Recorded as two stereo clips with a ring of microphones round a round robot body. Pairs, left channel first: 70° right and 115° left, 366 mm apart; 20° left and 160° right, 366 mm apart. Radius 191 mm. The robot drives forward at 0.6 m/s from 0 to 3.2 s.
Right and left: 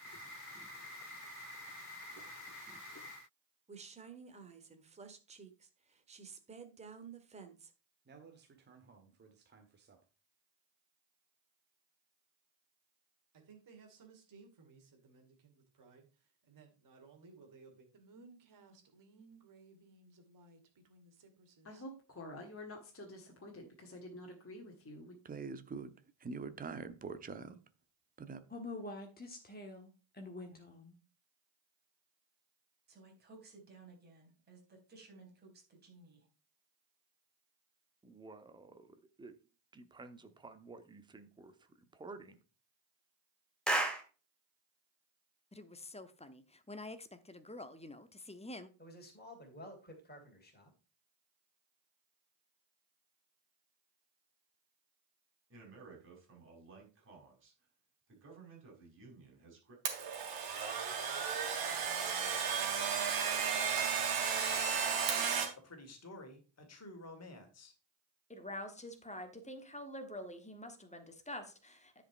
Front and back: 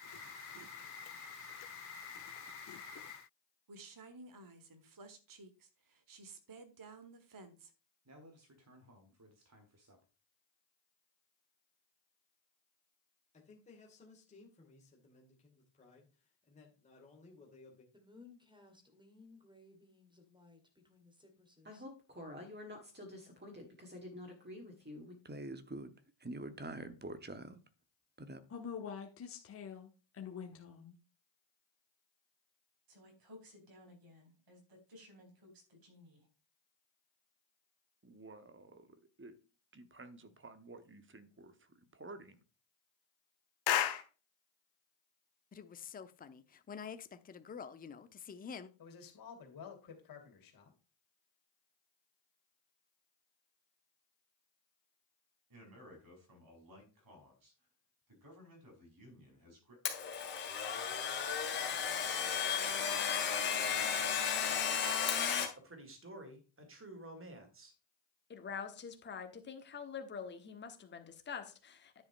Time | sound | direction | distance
3.7 | a woman speaking | 175° right | 1.5 m
8.1 | a man speaking | 170° left | 1.5 m
13.3 | a man speaking | 90° left | 2.5 m
17.9 | a woman speaking | 125° left | 2 m
21.6 | a woman speaking | 105° right | 1.6 m
25.2 | a man speaking | 160° left | 0.8 m
28.5 | a woman speaking | 15° right | 1.3 m
32.9 | a woman speaking | 175° left | 3.5 m
38.0 | a man speaking | straight behind | 0.9 m
43.7 | a clap | 20° left | 1.6 m
45.5 | a woman speaking | 15° right | 0.7 m
48.8 | a man speaking | 5° right | 3 m
55.5 | a man speaking | 170° left | 5 m
59.9 | a blender | 85° left | 2.5 m
65.6 | a man speaking | 110° right | 2 m
68.3 | a woman speaking | 10° right | 1.5 m